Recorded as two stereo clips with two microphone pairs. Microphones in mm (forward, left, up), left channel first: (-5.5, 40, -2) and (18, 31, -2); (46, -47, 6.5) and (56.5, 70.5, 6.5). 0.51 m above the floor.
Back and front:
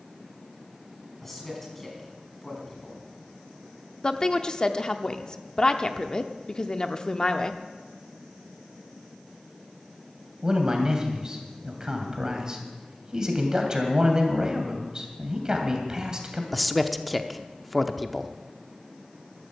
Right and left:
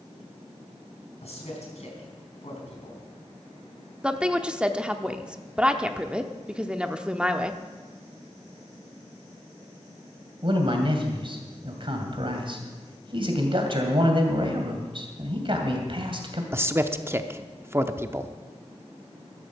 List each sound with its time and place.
1.2 s a man speaking: 120° right, 4.5 m
4.0 s a woman speaking: 155° left, 0.7 m
10.4 s a man speaking: 45° left, 2.5 m
16.5 s a man speaking: 75° left, 0.7 m